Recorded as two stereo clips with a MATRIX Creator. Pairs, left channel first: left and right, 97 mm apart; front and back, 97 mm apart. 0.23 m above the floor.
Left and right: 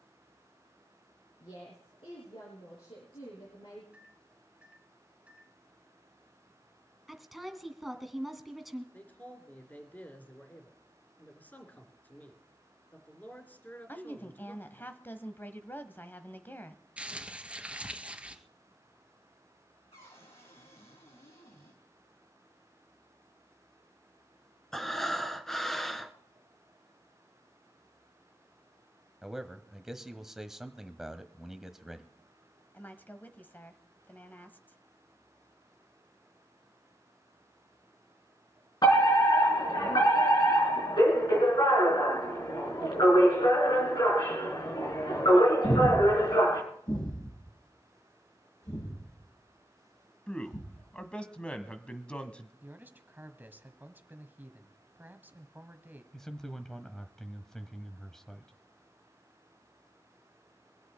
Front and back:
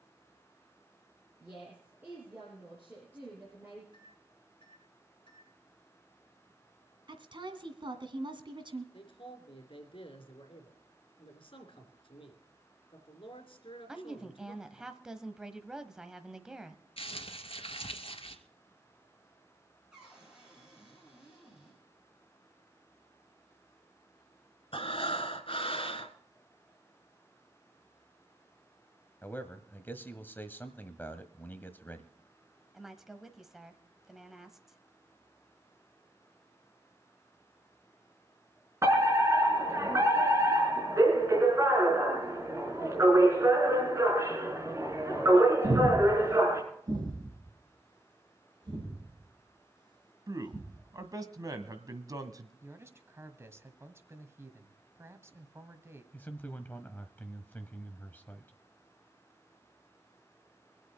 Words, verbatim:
Yes, his young lordship do look amazing. At times he thought that he must be returned. They told me they did as they were able, and there was some comfort to me. But the Lord stirred up I'm giving Anne that half dozen braided rugs I have in the garret. However, I guess he will say something about it when he gets ready. Am I to go with you, sir? The man asked. This is a paradise. Await further instructions. Await further instructions. True. Our best men have been done to... The artist who carved this had once been a heathen. Perhaps in former days. He simply went on acting and thinking in her sight.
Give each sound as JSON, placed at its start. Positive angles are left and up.
{"t": 1.4, "sound": "a woman speaking", "azimuth_deg": 110, "distance_m": 5.5}
{"t": 3.9, "sound": "a microwave", "azimuth_deg": -15, "distance_m": 2.5}
{"t": 7.1, "sound": "a woman speaking", "azimuth_deg": 180, "distance_m": 2.0}
{"t": 8.9, "sound": "a man speaking", "azimuth_deg": 20, "distance_m": 3.0}
{"t": 13.9, "sound": "a woman speaking", "azimuth_deg": 110, "distance_m": 1.3}
{"t": 17.0, "sound": "crumpling", "azimuth_deg": -10, "distance_m": 2.0}
{"t": 19.9, "sound": "a cupboard door", "azimuth_deg": 95, "distance_m": 5.0}
{"t": 24.7, "sound": "breathing", "azimuth_deg": 5, "distance_m": 1.9}
{"t": 29.2, "sound": "a man speaking", "azimuth_deg": -10, "distance_m": 1.3}
{"t": 32.7, "sound": "a woman speaking", "azimuth_deg": 100, "distance_m": 1.2}
{"t": 38.8, "sound": "a fire alarm", "azimuth_deg": 125, "distance_m": 5.0}
{"t": 45.6, "sound": "breathing", "azimuth_deg": 135, "distance_m": 6.0}
{"t": 50.3, "sound": "a man speaking", "azimuth_deg": 165, "distance_m": 1.5}
{"t": 52.6, "sound": "a man speaking", "azimuth_deg": -145, "distance_m": 1.5}
{"t": 56.1, "sound": "a man speaking", "azimuth_deg": 15, "distance_m": 1.0}